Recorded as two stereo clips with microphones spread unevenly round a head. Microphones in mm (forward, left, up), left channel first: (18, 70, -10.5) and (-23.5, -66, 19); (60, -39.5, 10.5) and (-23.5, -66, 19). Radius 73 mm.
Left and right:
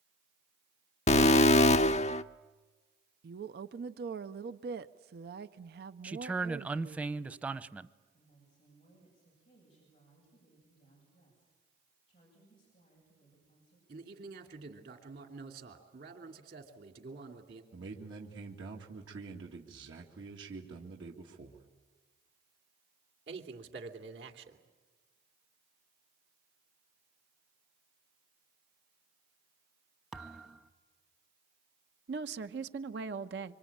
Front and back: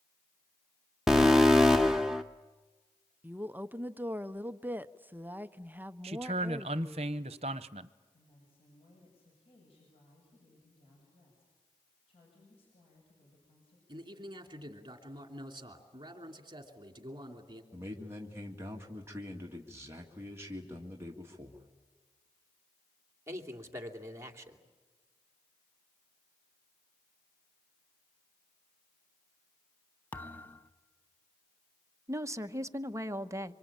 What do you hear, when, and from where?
1.1 s an alarm: 115° left, 0.6 m
3.2 s a woman speaking: 90° right, 0.7 m
6.0 s a man speaking: 170° left, 0.7 m
8.1 s a woman speaking: 15° left, 7.5 m
13.9 s a man speaking: 130° right, 3 m
17.7 s a man speaking: 100° right, 2 m
23.3 s a man speaking: 105° right, 2.5 m
30.1 s a thud: 45° right, 0.8 m
32.1 s a woman speaking: 105° right, 1.0 m